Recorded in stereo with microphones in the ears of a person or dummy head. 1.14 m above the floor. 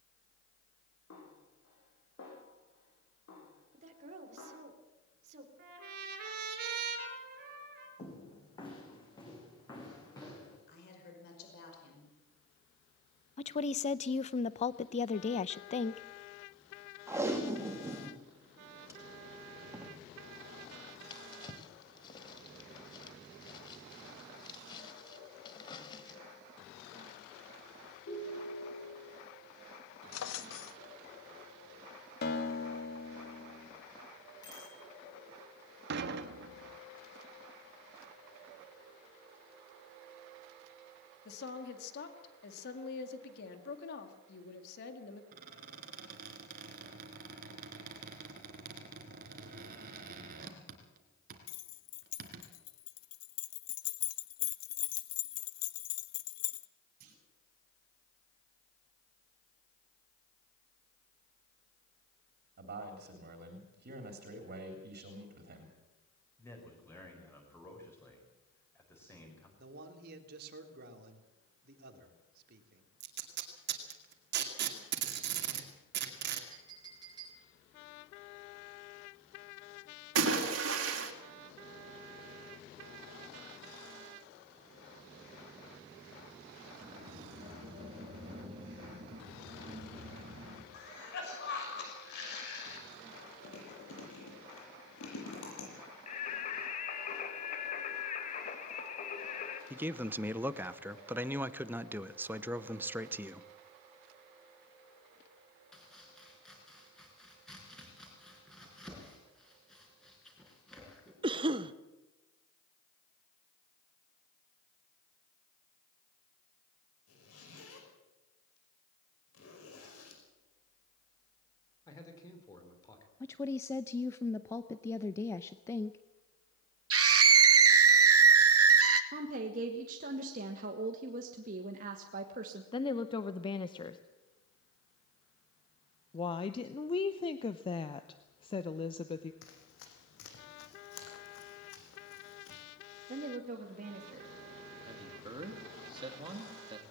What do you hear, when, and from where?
1.1 s a snare drum: 70° left (ahead or behind), 7.5 m
3.7 s a woman speaking: 45° right (ahead or behind), 3.5 m
5.6 s a trumpet: 60° right (ahead or behind), 4 m
8.0 s footsteps: 35° left (ahead or behind), 3.5 m; by 10.6 s 25° left (ahead or behind), 7.5 m
10.7 s a woman speaking: 50° left (ahead or behind), 5.5 m
13.4 s a woman speaking: 35° left (ahead or behind), 0.6 m
17.1 s tape being pulled: 10° right (ahead or behind), 2.5 m
21.1 s a drawer: 25° left (ahead or behind), 2.0 m
28.1 s a ringtone: 55° left (ahead or behind), 9.5 m
30.1 s a drawer: 80° left, 0.9 m
32.2 s a guitar: 60° left (ahead or behind), 2.5 m
34.4 s a bicycle bell: 20° left (ahead or behind), 6 m
35.9 s dishes clattering: 55° right (ahead or behind), 1.2 m
41.2 s a woman speaking: 55° left (ahead or behind), 2.0 m
45.3 s a squeak: 55° right (ahead or behind), 2.5 m
51.5 s keys jangling: 90° left, 1.1 m
57.0 s a clunk: 55° right (ahead or behind), 6 m
62.6 s a man speaking: 50° right (ahead or behind), 3 m
66.4 s a man speaking: 20° left (ahead or behind), 4.5 m
69.6 s a man speaking: 60° right (ahead or behind), 3 m
73.0 s tape being pulled: 55° right (ahead or behind), 2.5 m
76.5 s a clink: 30° right (ahead or behind), 7 m
80.2 s a splash: 75° right (ahead or behind), 3 m
86.8 s a sliding door: 35° right (ahead or behind), 5 m
90.7 s a cough: 65° left (ahead or behind), 6.5 m
93.4 s chewing: 80° left, 9 m
96.1 s singing: 40° left (ahead or behind), 2.5 m
99.7 s a man speaking: 15° right (ahead or behind), 0.7 m
105.7 s chopping: 5° left (ahead or behind), 4.5 m
111.2 s a cough: 25° right (ahead or behind), 0.7 m
117.1 s a zipper: 85° left, 5.5 m
121.9 s a man speaking: 15° left (ahead or behind), 3.5 m
123.2 s a woman speaking: 15° left (ahead or behind), 0.6 m
126.9 s a scream: 70° right (ahead or behind), 2.0 m
129.1 s a woman speaking: 50° right (ahead or behind), 1.5 m
132.7 s a woman speaking: 30° left (ahead or behind), 0.7 m
136.1 s a woman speaking: 30° left (ahead or behind), 0.7 m
139.4 s running footsteps: 65° left (ahead or behind), 3 m; by 142.6 s 75° left (ahead or behind), 4.5 m
143.1 s a woman speaking: 35° right (ahead or behind), 2 m
144.9 s a man speaking: 30° right (ahead or behind), 2.5 m